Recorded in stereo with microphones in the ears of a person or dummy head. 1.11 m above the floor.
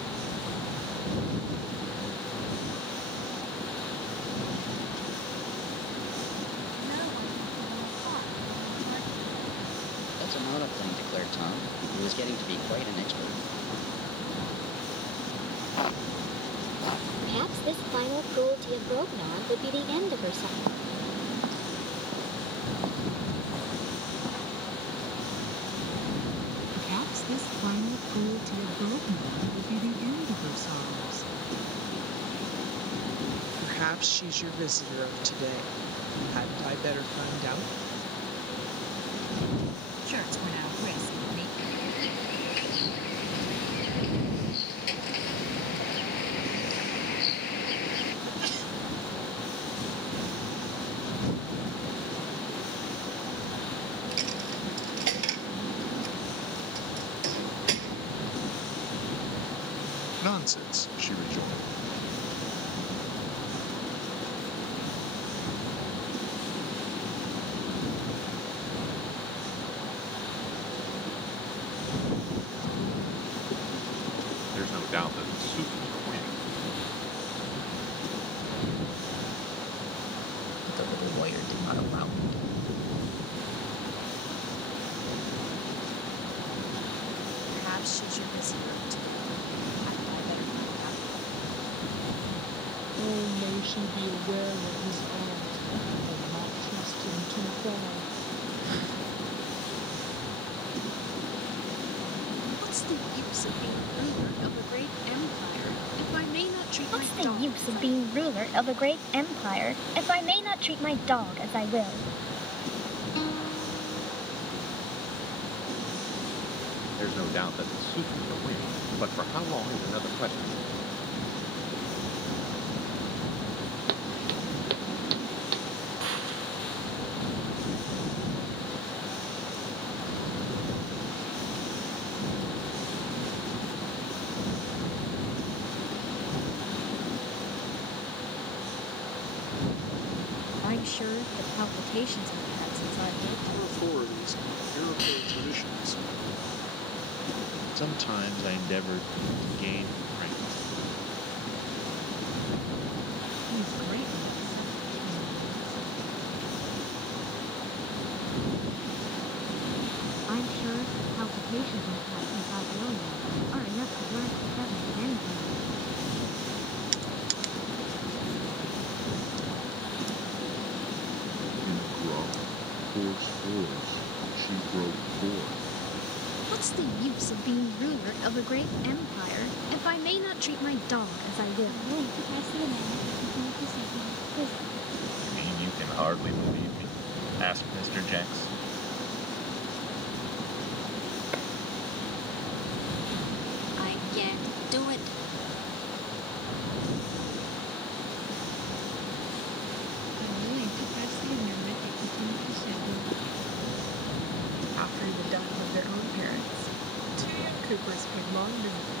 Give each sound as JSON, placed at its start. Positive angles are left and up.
{"t": 6.8, "sound": "a woman speaking", "side_deg": -60}
{"t": 10.2, "sound": "a man speaking", "side_deg": 40}
{"t": 15.7, "sound": "footsteps", "side_deg": 30}
{"t": 17.2, "sound": "a woman speaking", "side_deg": -30}
{"t": 20.6, "sound": "footsteps", "side_deg": -65}
{"t": 26.8, "sound": "a woman speaking", "side_deg": -60}
{"t": 33.6, "sound": "a woman speaking", "side_deg": -45}
{"t": 40.1, "sound": "a woman speaking", "side_deg": -50}
{"t": 41.6, "sound": "a bird", "side_deg": 60}
{"t": 48.2, "sound": "a sneeze", "side_deg": -80}
{"t": 54.1, "sound": "a dropped coin", "side_deg": -70}
{"t": 60.2, "sound": "a man speaking", "side_deg": 75}
{"t": 72.6, "sound": "a splash", "side_deg": 65}
{"t": 74.5, "sound": "a man speaking", "side_deg": -10}
{"t": 80.7, "sound": "a woman speaking", "side_deg": 75}
{"t": 87.5, "sound": "a woman speaking", "side_deg": 65}
{"t": 93.0, "sound": "a woman speaking", "side_deg": -25}
{"t": 98.5, "sound": "a whoosh", "side_deg": -55}
{"t": 102.6, "sound": "a woman speaking", "side_deg": 85}
{"t": 106.9, "sound": "a woman speaking", "side_deg": -5}
{"t": 113.2, "sound": "a guitar", "side_deg": 25}
{"t": 117.0, "sound": "a man speaking", "side_deg": 20}
{"t": 123.9, "sound": "footsteps", "side_deg": -50}
{"t": 126.0, "sound": "a gunshot", "side_deg": -80}
{"t": 140.6, "sound": "a woman speaking", "side_deg": 40}
{"t": 143.5, "sound": "a man speaking", "side_deg": 50}
{"t": 145.0, "sound": "a gunshot", "side_deg": 50}
{"t": 147.8, "sound": "a man speaking", "side_deg": 40}
{"t": 153.5, "sound": "a woman speaking", "side_deg": -85}
{"t": 160.3, "sound": "a woman speaking", "side_deg": 0}
{"t": 166.9, "sound": "crushing", "side_deg": -55}
{"t": 171.7, "sound": "a man speaking", "side_deg": -20}
{"t": 176.5, "sound": "a woman speaking", "side_deg": 65}
{"t": 181.7, "sound": "a woman speaking", "side_deg": -35}
{"t": 185.2, "sound": "a man speaking", "side_deg": -10}
{"t": 191.3, "sound": "a clap", "side_deg": -5}
{"t": 193.8, "sound": "a woman speaking", "side_deg": 85}
{"t": 200.2, "sound": "a woman speaking", "side_deg": -55}
{"t": 203.1, "sound": "a zipper", "side_deg": 55}
{"t": 204.8, "sound": "a woman speaking", "side_deg": -65}